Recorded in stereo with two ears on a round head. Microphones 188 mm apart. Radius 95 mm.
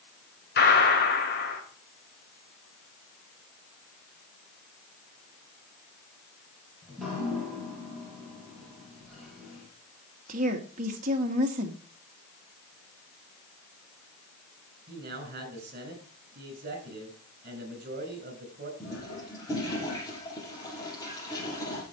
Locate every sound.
0.6 s a gunshot: 55° left (ahead or behind), 3.5 m
6.8 s dripping: centre (ahead or behind), 4.5 m
10.3 s a woman speaking: 40° right (ahead or behind), 1.5 m
14.9 s a man speaking: 45° right (ahead or behind), 4.5 m
18.8 s a toilet flushing: 20° left (ahead or behind), 4.5 m